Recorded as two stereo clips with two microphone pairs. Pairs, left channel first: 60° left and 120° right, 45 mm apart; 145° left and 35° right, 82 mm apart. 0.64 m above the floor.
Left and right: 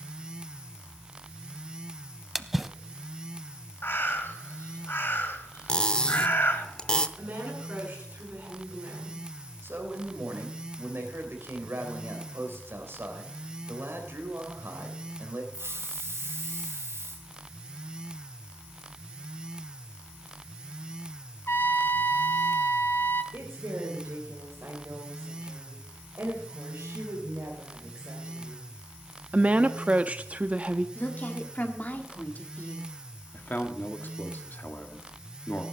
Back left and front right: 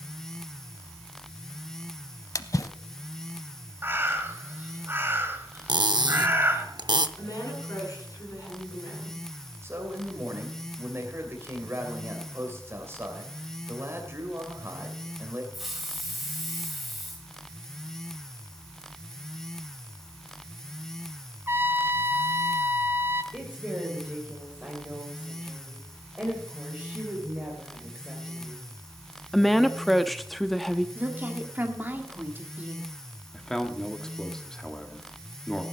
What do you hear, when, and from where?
2.4 s a splash: 155° left, 0.6 m
3.8 s a bird: 25° left, 1.9 m
5.7 s cutlery clinking: 10° right, 0.7 m
7.2 s a woman speaking: 175° right, 6.5 m
9.6 s a man speaking: 95° right, 3 m
15.5 s a hiss: 125° right, 3 m
21.5 s a trumpet: 25° left, 0.8 m
23.3 s a woman speaking: 110° right, 2.5 m
29.3 s a woman speaking: 125° right, 0.5 m
30.9 s a woman speaking: 25° left, 1.8 m
33.3 s a man speaking: 65° left, 1.4 m